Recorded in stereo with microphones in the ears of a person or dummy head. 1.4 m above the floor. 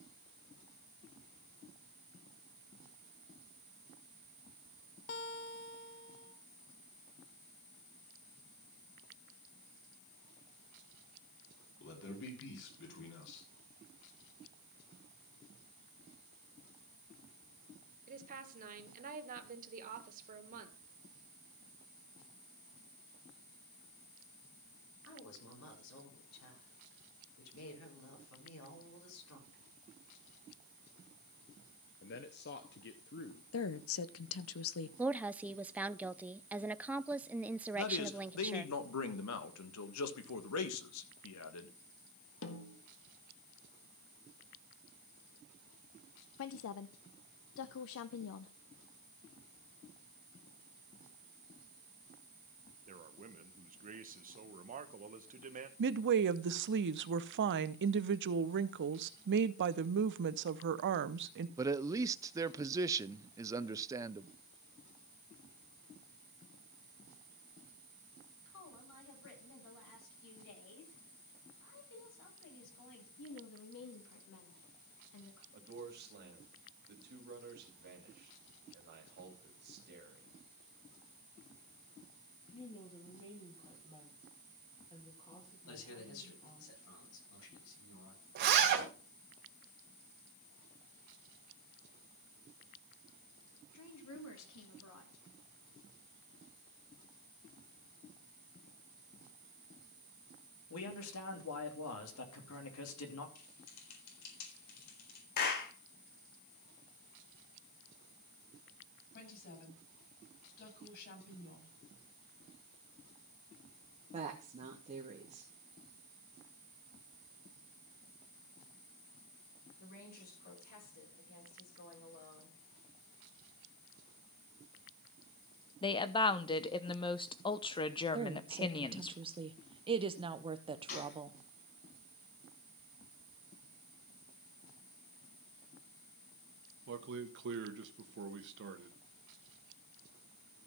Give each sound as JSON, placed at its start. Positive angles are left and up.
{"t": 5.1, "sound": "a guitar", "side_deg": 45, "distance_m": 0.8}
{"t": 11.8, "sound": "a man speaking", "side_deg": 60, "distance_m": 3.0}
{"t": 18.1, "sound": "a woman speaking", "side_deg": -45, "distance_m": 1.6}
{"t": 25.1, "sound": "a woman speaking", "side_deg": 80, "distance_m": 4.5}
{"t": 32.0, "sound": "a man speaking", "side_deg": 55, "distance_m": 1.0}
{"t": 33.5, "sound": "a woman speaking", "side_deg": 70, "distance_m": 1.0}
{"t": 35.0, "sound": "a woman speaking", "side_deg": -10, "distance_m": 0.5}
{"t": 37.8, "sound": "a man speaking", "side_deg": 85, "distance_m": 1.5}
{"t": 42.4, "sound": "a snare drum", "side_deg": 65, "distance_m": 1.8}
{"t": 46.4, "sound": "a woman speaking", "side_deg": 60, "distance_m": 0.6}
{"t": 52.9, "sound": "a man speaking", "side_deg": -35, "distance_m": 1.3}
{"t": 55.8, "sound": "a woman speaking", "side_deg": -50, "distance_m": 0.7}
{"t": 61.6, "sound": "a man speaking", "side_deg": -20, "distance_m": 0.6}
{"t": 68.5, "sound": "a woman speaking", "side_deg": 70, "distance_m": 7.5}
{"t": 73.2, "sound": "a woman speaking", "side_deg": 70, "distance_m": 2.0}
{"t": 75.5, "sound": "a man speaking", "side_deg": -45, "distance_m": 3.0}
{"t": 82.5, "sound": "a woman speaking", "side_deg": 30, "distance_m": 2.5}
{"t": 85.7, "sound": "a man speaking", "side_deg": 75, "distance_m": 7.0}
{"t": 88.3, "sound": "a zipper", "side_deg": -50, "distance_m": 2.5}
{"t": 93.7, "sound": "a woman speaking", "side_deg": 85, "distance_m": 3.5}
{"t": 100.7, "sound": "a man speaking", "side_deg": 80, "distance_m": 3.0}
{"t": 103.3, "sound": "typing on a keyboard", "side_deg": 80, "distance_m": 4.5}
{"t": 105.4, "sound": "a clap", "side_deg": 55, "distance_m": 1.9}
{"t": 109.1, "sound": "a woman speaking", "side_deg": 50, "distance_m": 8.0}
{"t": 114.1, "sound": "a woman speaking", "side_deg": -25, "distance_m": 1.5}
{"t": 119.8, "sound": "a woman speaking", "side_deg": 60, "distance_m": 3.5}
{"t": 125.8, "sound": "a woman speaking", "side_deg": 30, "distance_m": 0.9}
{"t": 128.1, "sound": "a woman speaking", "side_deg": -20, "distance_m": 0.9}
{"t": 130.9, "sound": "a gunshot", "side_deg": 40, "distance_m": 5.0}
{"t": 136.9, "sound": "a man speaking", "side_deg": -65, "distance_m": 1.1}